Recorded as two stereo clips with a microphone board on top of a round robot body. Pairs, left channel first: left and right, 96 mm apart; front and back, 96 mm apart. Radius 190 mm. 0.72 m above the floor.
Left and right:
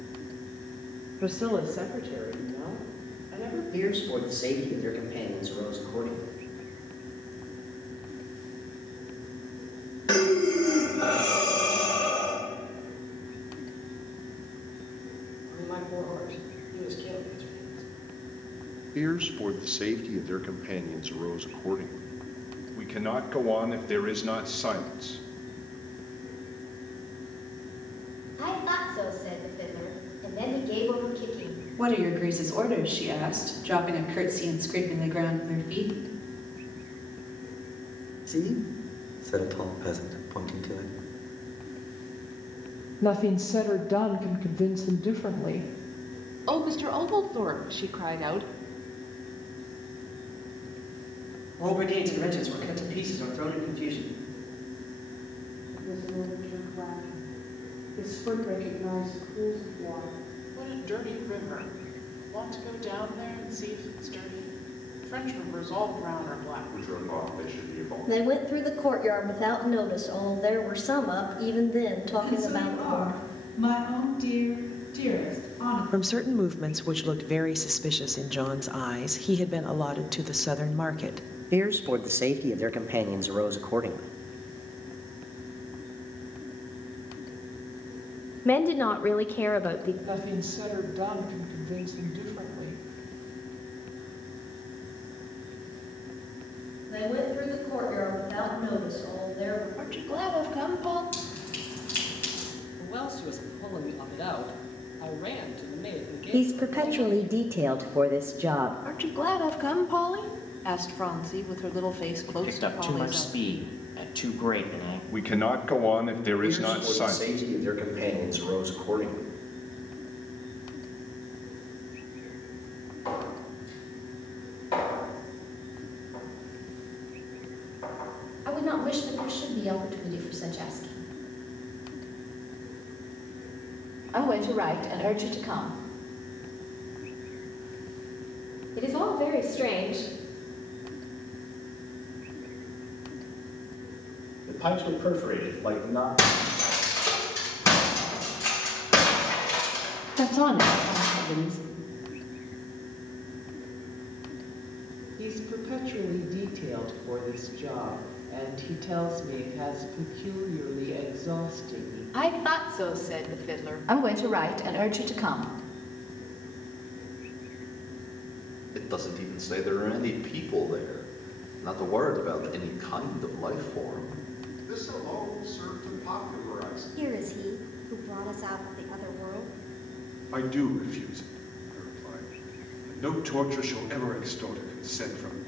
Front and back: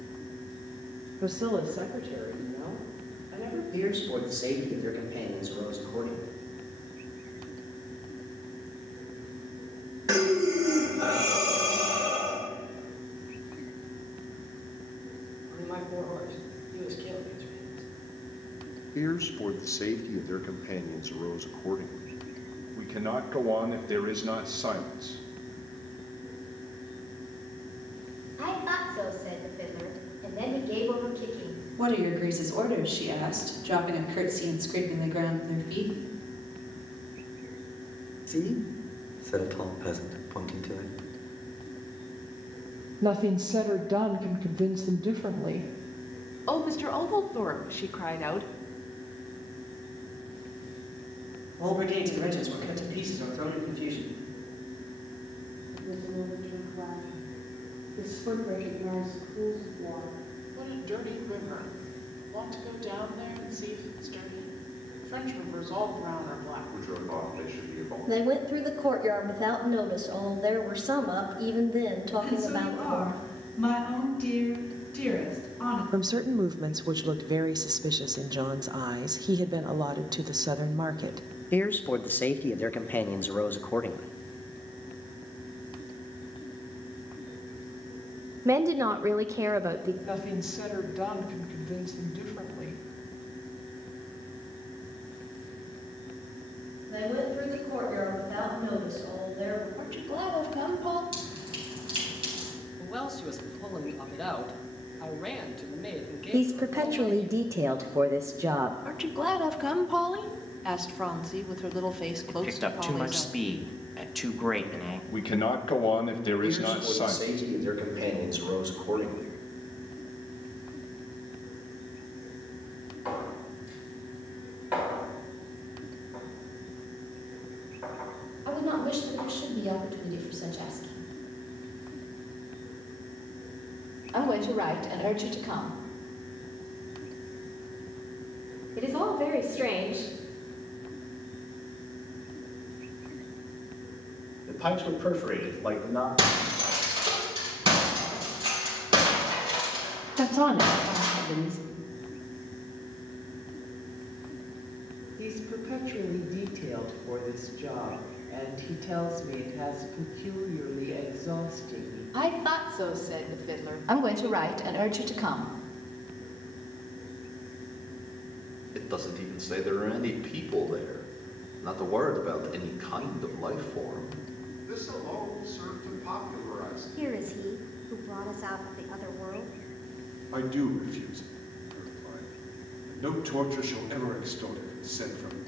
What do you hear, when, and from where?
1.2 s a woman speaking: 160° right, 0.6 m; by 3.6 s 165° right, 2 m
3.7 s a man speaking: 130° left, 3.5 m
10.1 s breathing: 130° left, 3.5 m
15.5 s a man speaking: 115° left, 3.5 m
18.9 s a man speaking: 20° right, 0.7 m
22.8 s a man speaking: 175° left, 0.7 m
28.4 s a woman speaking: 115° left, 3.5 m
31.8 s a woman speaking: 165° right, 2.0 m
38.3 s a man speaking: 65° left, 1.4 m
43.0 s a woman speaking: 140° left, 0.6 m
46.5 s a woman speaking: 60° right, 0.8 m
51.6 s a man speaking: 135° left, 4 m
55.7 s a woman speaking: 160° left, 2.5 m
60.6 s a woman speaking: 145° left, 2.5 m
66.7 s a man speaking: 125° left, 2.5 m
68.1 s a woman speaking: 135° left, 1.3 m
72.2 s a woman speaking: 80° left, 4.5 m
75.9 s a woman speaking: 175° right, 0.6 m
81.5 s a man speaking: 50° right, 0.6 m
88.5 s a woman speaking: 145° left, 0.6 m
90.0 s a woman speaking: 95° right, 1.3 m
96.9 s a woman speaking: 130° left, 3.5 m
99.8 s a woman speaking: straight behind, 2.5 m
101.1 s dripping: 160° left, 3.5 m
102.8 s a man speaking: 85° left, 1.1 m
106.3 s a woman speaking: 140° right, 0.6 m
108.8 s a woman speaking: 100° left, 1.0 m
112.3 s a man speaking: 90° left, 0.9 m
115.1 s a man speaking: 20° left, 0.9 m
116.4 s a man speaking: 145° right, 1.8 m
123.0 s a clink: 110° left, 4 m
128.4 s a woman speaking: 175° right, 4 m
134.1 s a woman speaking: 155° right, 2 m
138.8 s a woman speaking: 115° left, 1.7 m
144.5 s a man speaking: 85° left, 4 m
146.2 s breaking glass: 150° left, 4.5 m
150.2 s a woman speaking: 115° left, 1.5 m
155.2 s a woman speaking: 125° right, 1.8 m
162.1 s a woman speaking: 165° left, 1.4 m
163.9 s a woman speaking: 140° right, 1.1 m
168.8 s a man speaking: 105° left, 1.3 m
174.7 s a man speaking: 115° left, 3.5 m
177.0 s a woman speaking: 110° right, 1.1 m
180.3 s a man speaking: 170° left, 1.6 m